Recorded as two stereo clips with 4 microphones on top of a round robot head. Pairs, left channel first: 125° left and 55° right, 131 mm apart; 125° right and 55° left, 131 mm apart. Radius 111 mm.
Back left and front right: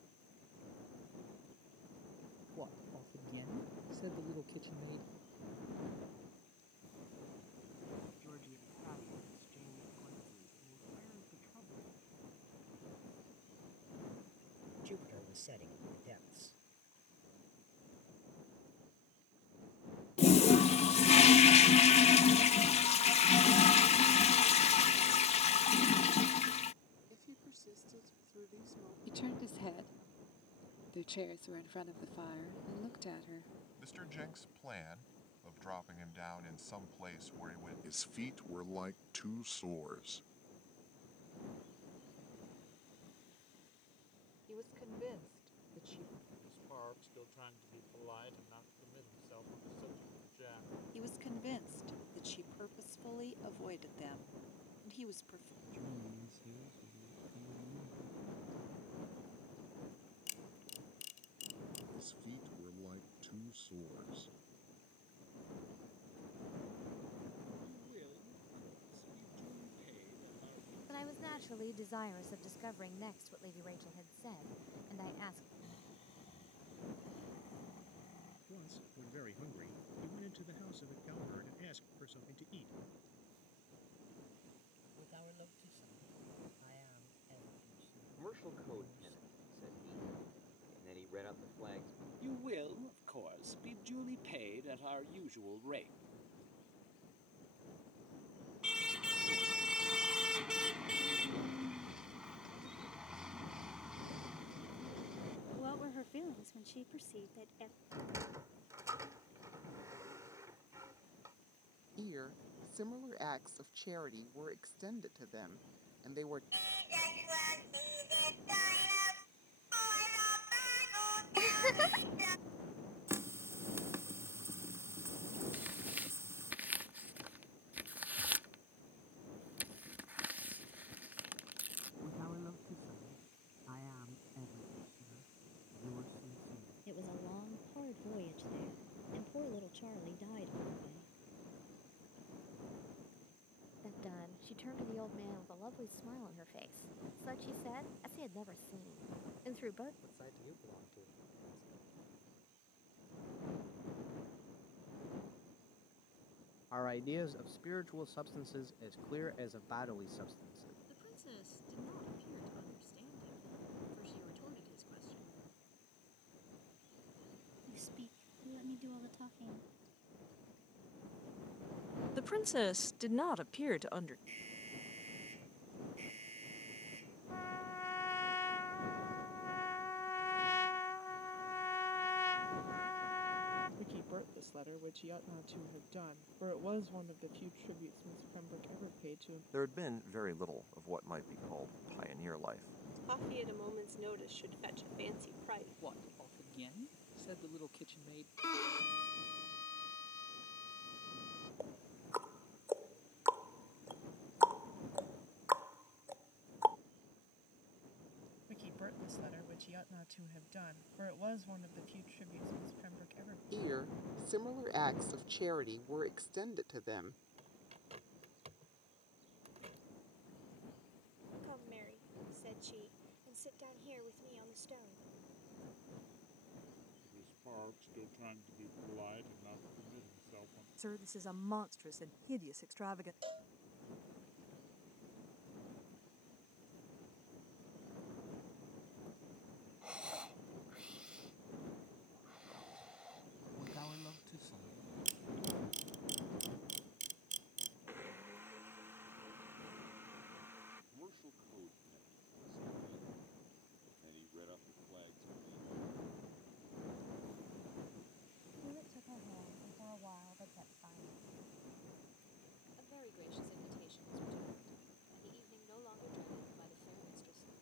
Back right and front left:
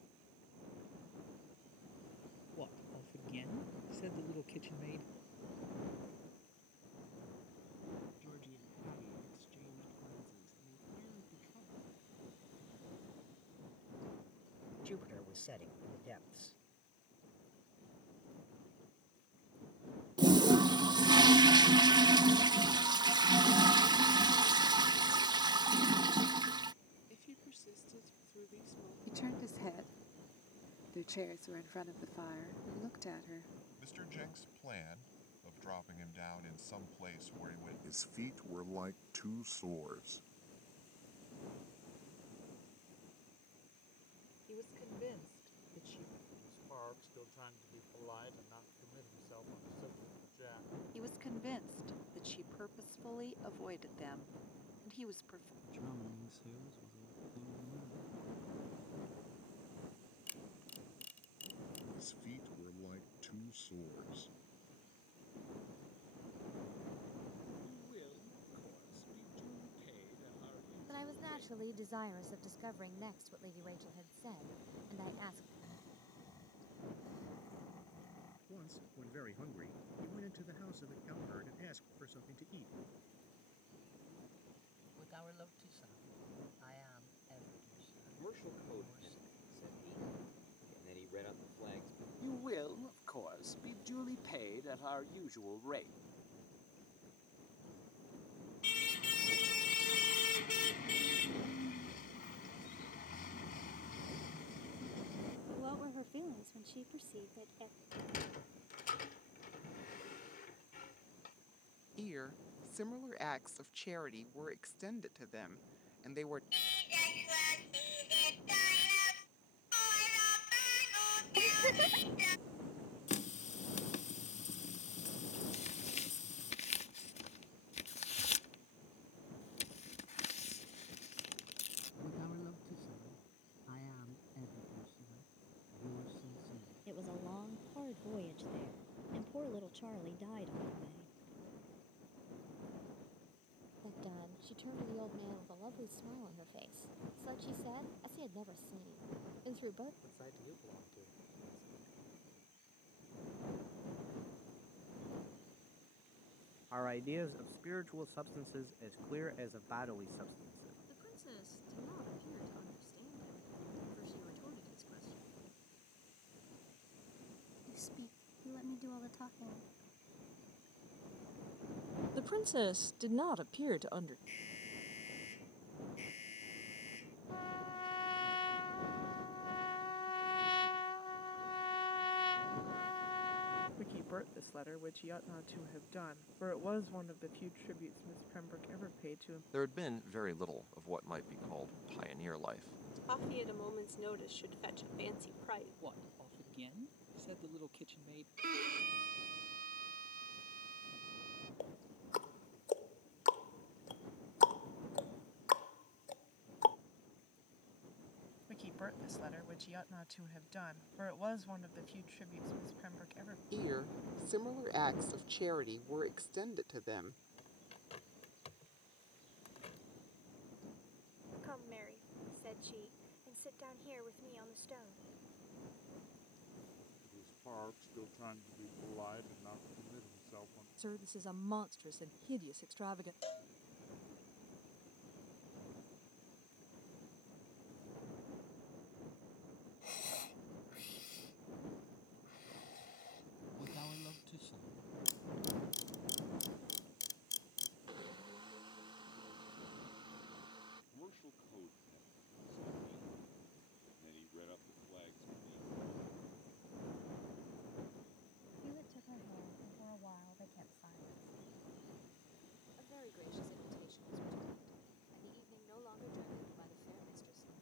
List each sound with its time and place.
2.6 s a man speaking: 115° right; by 5.1 s 105° right
8.2 s a woman speaking: 160° right
14.8 s a man speaking: 45° right
20.2 s a toilet flushing: 105° left
27.1 s a woman speaking: 115° right
29.1 s a woman speaking: 170° left
33.8 s a man speaking: 140° right
37.8 s a man speaking: 40° left
44.5 s a woman speaking: 135° right
46.3 s a man speaking: 175° left
50.9 s a woman speaking: 155° left
55.6 s a man speaking: 40° right
60.3 s a camera shutter: 155° left
61.9 s a man speaking: 100° right
67.6 s a man speaking: 85° right
70.9 s a woman speaking: 90° left
75.6 s snoring: 170° left
78.5 s a man speaking: 165° left
85.0 s a man speaking: 30° right
88.2 s a man speaking: 130° right
92.2 s a man speaking: 70° right
98.6 s a car horn: 135° right
105.5 s a woman speaking: 100° left
107.9 s a sliding door: 120° right
112.0 s a woman speaking: 35° right
116.5 s singing: 125° right
121.4 s a giggle: 40° left
123.1 s a running tap: 120° right
125.5 s tearing paper: 130° right
132.0 s a man speaking: 125° right
136.9 s a woman speaking: 145° left
143.8 s a woman speaking: 55° left
150.0 s a man speaking: straight behind
156.7 s a man speaking: 110° left
160.9 s a woman speaking: 175° left
167.7 s a woman speaking: 65° right
172.2 s a woman speaking: 40° left
174.3 s an alarm: 90° right
177.3 s a trumpet: 165° right
183.8 s a woman speaking: 55° right
189.5 s a man speaking: 30° right
193.1 s a woman speaking: 85° right
195.8 s a man speaking: 85° left
198.4 s a violin: 60° left
201.6 s ticking: 125° right
208.5 s a woman speaking: 35° right
213.5 s a woman speaking: straight ahead
217.4 s a bird: 90° right
221.4 s a woman speaking: 25° right
227.0 s a man speaking: 65° right
230.8 s a woman speaking: 10° left
233.2 s a cowbell: 95° right
239.8 s breathing: 135° right
243.6 s a man speaking: 170° right
245.1 s a camera shutter: 65° right
247.9 s a blender: 15° left
250.9 s a man speaking: 95° right
258.6 s a woman speaking: 115° right
262.8 s a woman speaking: 175° left